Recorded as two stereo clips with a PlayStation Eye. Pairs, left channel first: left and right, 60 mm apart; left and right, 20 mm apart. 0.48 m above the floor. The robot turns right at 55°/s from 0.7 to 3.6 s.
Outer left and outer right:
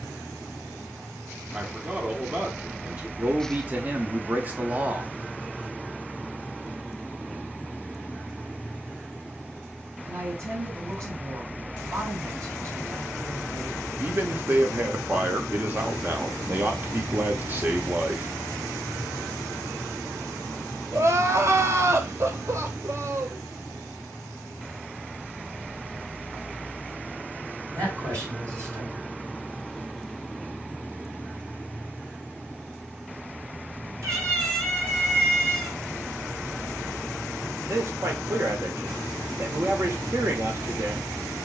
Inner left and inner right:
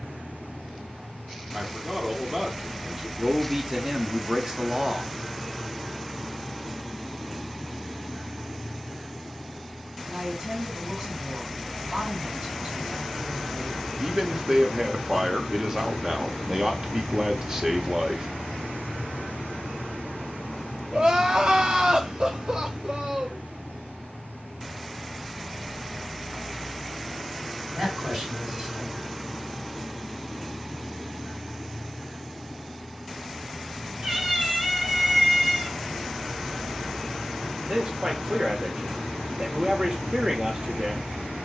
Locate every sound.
1.5 s a man speaking: 140° right, 1.2 m; by 3.1 s 55° right, 1.2 m
3.2 s a man speaking: 25° right (ahead or behind), 0.7 m; by 5.1 s 30° right (ahead or behind), 0.7 m
10.0 s a woman speaking: 60° right (ahead or behind), 3.5 m
14.0 s a man speaking: 30° right (ahead or behind), 0.9 m
20.9 s crying: 50° right (ahead or behind), 0.8 m
27.8 s a man speaking: 55° right (ahead or behind), 3.5 m
34.0 s a cat meowing: 60° right (ahead or behind), 4 m
37.7 s a man speaking: 45° right (ahead or behind), 1.3 m